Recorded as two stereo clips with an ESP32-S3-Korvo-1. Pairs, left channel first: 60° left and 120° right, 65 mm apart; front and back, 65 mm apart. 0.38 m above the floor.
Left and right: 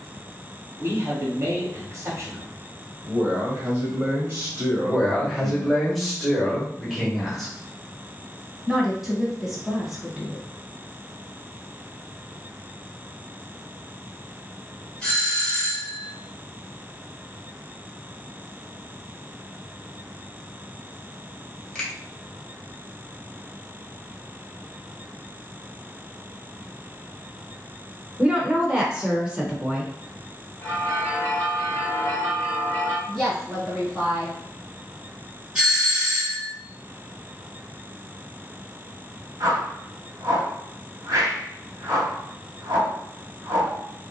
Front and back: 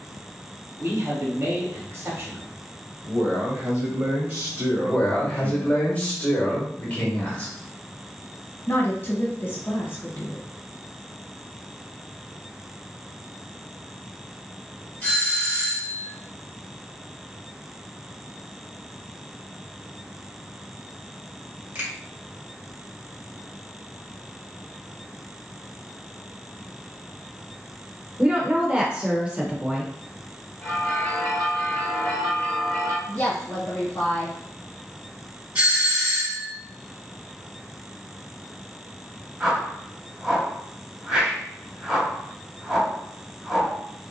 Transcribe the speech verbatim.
We have been made exceptional. Where has it lain still? Where has it lain still? The king asked. Not if to lift this glass would do it. We don't know that, sir, said the boy. Yes, was the reply.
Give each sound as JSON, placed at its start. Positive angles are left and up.
{"t": 0.8, "sound": "a man speaking", "azimuth_deg": -140, "distance_m": 1.6}
{"t": 3.0, "sound": "a man speaking", "azimuth_deg": -150, "distance_m": 1.2}
{"t": 4.8, "sound": "a man speaking", "azimuth_deg": -25, "distance_m": 1.5}
{"t": 8.7, "sound": "a woman speaking", "azimuth_deg": -40, "distance_m": 1.4}
{"t": 15.0, "sound": "a doorbell", "azimuth_deg": 10, "distance_m": 1.6}
{"t": 21.8, "sound": "a finger snap", "azimuth_deg": 140, "distance_m": 1.6}
{"t": 28.2, "sound": "a woman speaking", "azimuth_deg": -165, "distance_m": 0.8}
{"t": 30.6, "sound": "a bell", "azimuth_deg": 35, "distance_m": 1.3}
{"t": 33.1, "sound": "a woman speaking", "azimuth_deg": -30, "distance_m": 1.6}
{"t": 35.5, "sound": "a doorbell", "azimuth_deg": -170, "distance_m": 1.6}
{"t": 39.4, "sound": "a whoosh", "azimuth_deg": -100, "distance_m": 1.2}